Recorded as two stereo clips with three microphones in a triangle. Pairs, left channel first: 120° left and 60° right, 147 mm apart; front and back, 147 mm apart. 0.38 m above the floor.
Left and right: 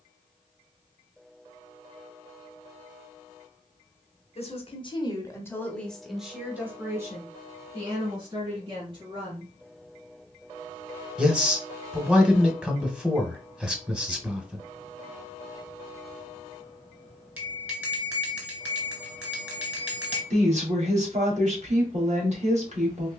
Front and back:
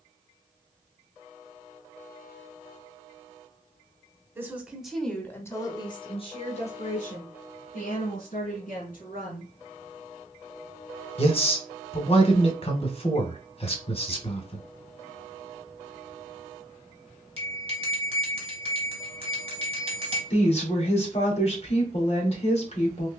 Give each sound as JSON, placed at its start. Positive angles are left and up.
{"t": 4.3, "sound": "a woman speaking", "azimuth_deg": 110, "distance_m": 1.1}
{"t": 11.2, "sound": "a man speaking", "azimuth_deg": 20, "distance_m": 1.1}
{"t": 17.4, "sound": "a bell", "azimuth_deg": -135, "distance_m": 2.5}
{"t": 20.3, "sound": "a woman speaking", "azimuth_deg": -35, "distance_m": 1.6}